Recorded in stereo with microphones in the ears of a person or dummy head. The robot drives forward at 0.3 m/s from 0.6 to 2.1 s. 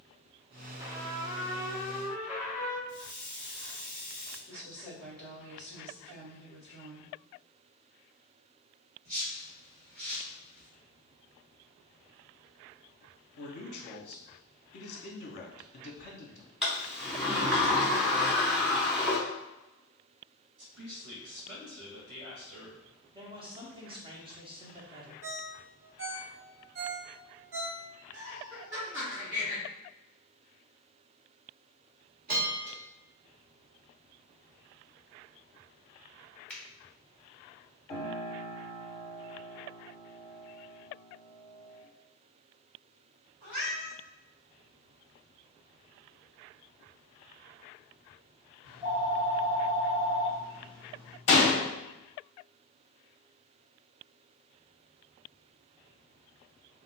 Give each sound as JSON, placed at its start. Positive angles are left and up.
{"t": 0.8, "sound": "a trumpet", "side_deg": -15, "distance_m": 0.6}
{"t": 2.9, "sound": "a hiss", "side_deg": 5, "distance_m": 1.9}
{"t": 4.5, "sound": "a woman speaking", "side_deg": 5, "distance_m": 1.4}
{"t": 9.1, "sound": "a whoosh", "side_deg": -45, "distance_m": 1.4}
{"t": 13.4, "sound": "a man speaking", "side_deg": 55, "distance_m": 0.8}
{"t": 16.6, "sound": "a sliding door", "side_deg": 0, "distance_m": 0.7}
{"t": 20.6, "sound": "a woman speaking", "side_deg": -70, "distance_m": 1.5}
{"t": 23.1, "sound": "a man speaking", "side_deg": -25, "distance_m": 0.9}
{"t": 25.2, "sound": "a ringtone", "side_deg": -65, "distance_m": 0.5}
{"t": 28.1, "sound": "laughter", "side_deg": -15, "distance_m": 1.0}
{"t": 32.3, "sound": "a bell", "side_deg": -45, "distance_m": 0.9}
{"t": 36.5, "sound": "a finger snap", "side_deg": 5, "distance_m": 0.9}
{"t": 37.9, "sound": "a piano", "side_deg": 15, "distance_m": 1.7}
{"t": 43.4, "sound": "a cat meowing", "side_deg": -40, "distance_m": 1.2}
{"t": 48.6, "sound": "a phone ringing", "side_deg": -40, "distance_m": 1.6}
{"t": 51.3, "sound": "a door slam", "side_deg": 40, "distance_m": 0.7}